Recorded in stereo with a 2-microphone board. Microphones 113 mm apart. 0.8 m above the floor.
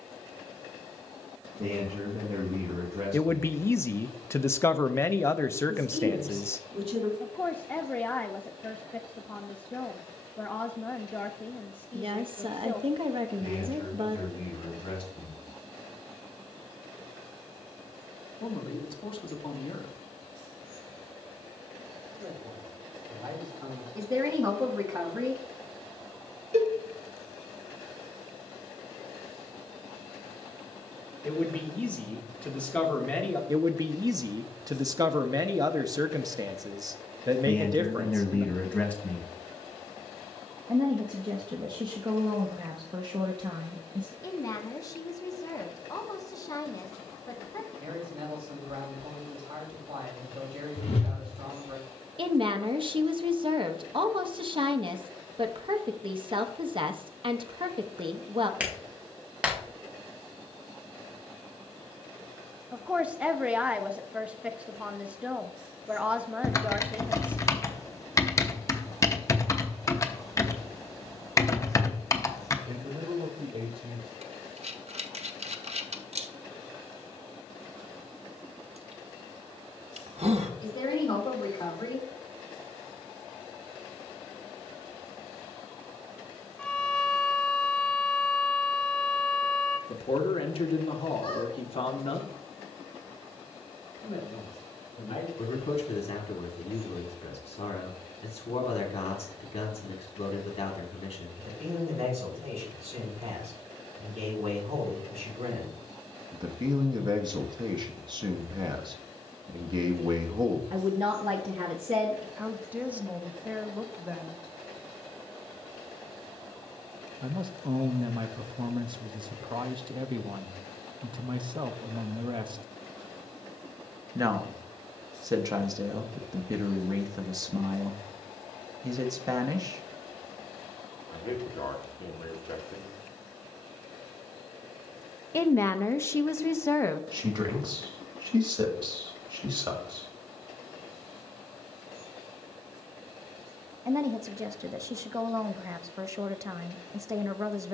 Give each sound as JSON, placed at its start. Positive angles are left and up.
{"t": 1.6, "sound": "a man speaking", "side_deg": -60, "distance_m": 2.0}
{"t": 3.1, "sound": "a man speaking", "side_deg": 25, "distance_m": 0.6}
{"t": 5.7, "sound": "a woman speaking", "side_deg": -55, "distance_m": 2.5}
{"t": 7.2, "sound": "a woman speaking", "side_deg": 15, "distance_m": 0.6}
{"t": 11.9, "sound": "a woman speaking", "side_deg": -50, "distance_m": 0.8}
{"t": 13.4, "sound": "a man speaking", "side_deg": 55, "distance_m": 3.5}
{"t": 18.4, "sound": "a man speaking", "side_deg": 50, "distance_m": 1.7}
{"t": 22.1, "sound": "a man speaking", "side_deg": -45, "distance_m": 2.5}
{"t": 23.9, "sound": "a woman speaking", "side_deg": -30, "distance_m": 1.6}
{"t": 26.5, "sound": "a cowbell", "side_deg": -80, "distance_m": 1.9}
{"t": 31.2, "sound": "a man speaking", "side_deg": 10, "distance_m": 2.0}
{"t": 33.5, "sound": "a man speaking", "side_deg": -35, "distance_m": 0.8}
{"t": 37.5, "sound": "a man speaking", "side_deg": 15, "distance_m": 1.2}
{"t": 40.7, "sound": "a woman speaking", "side_deg": -40, "distance_m": 1.1}
{"t": 44.2, "sound": "a woman speaking", "side_deg": 30, "distance_m": 1.3}
{"t": 47.8, "sound": "a man speaking", "side_deg": -55, "distance_m": 4.0}
{"t": 50.8, "sound": "a whoosh", "side_deg": 75, "distance_m": 1.6}
{"t": 52.2, "sound": "a woman speaking", "side_deg": -50, "distance_m": 0.8}
{"t": 58.6, "sound": "a clap", "side_deg": -10, "distance_m": 1.7}
{"t": 62.7, "sound": "a woman speaking", "side_deg": -10, "distance_m": 0.8}
{"t": 66.4, "sound": "typing on a keyboard", "side_deg": 30, "distance_m": 0.8}
{"t": 72.7, "sound": "a man speaking", "side_deg": -60, "distance_m": 4.5}
{"t": 74.2, "sound": "breathing", "side_deg": -70, "distance_m": 0.9}
{"t": 80.6, "sound": "a woman speaking", "side_deg": 45, "distance_m": 3.0}
{"t": 86.6, "sound": "a violin", "side_deg": 10, "distance_m": 0.8}
{"t": 89.9, "sound": "a man speaking", "side_deg": 60, "distance_m": 1.5}
{"t": 91.2, "sound": "a squeak", "side_deg": 55, "distance_m": 1.6}
{"t": 94.0, "sound": "a man speaking", "side_deg": 70, "distance_m": 3.5}
{"t": 95.4, "sound": "a man speaking", "side_deg": 70, "distance_m": 1.7}
{"t": 101.4, "sound": "a man speaking", "side_deg": -80, "distance_m": 5.0}
{"t": 106.3, "sound": "a man speaking", "side_deg": -45, "distance_m": 0.9}
{"t": 110.7, "sound": "a woman speaking", "side_deg": -60, "distance_m": 1.1}
{"t": 112.4, "sound": "a woman speaking", "side_deg": -15, "distance_m": 0.9}
{"t": 117.2, "sound": "a man speaking", "side_deg": -45, "distance_m": 0.7}
{"t": 124.2, "sound": "a man speaking", "side_deg": -35, "distance_m": 0.9}
{"t": 131.1, "sound": "a man speaking", "side_deg": 50, "distance_m": 1.4}
{"t": 135.3, "sound": "a woman speaking", "side_deg": 25, "distance_m": 0.6}
{"t": 137.1, "sound": "a man speaking", "side_deg": -40, "distance_m": 1.7}
{"t": 143.8, "sound": "a woman speaking", "side_deg": -30, "distance_m": 0.7}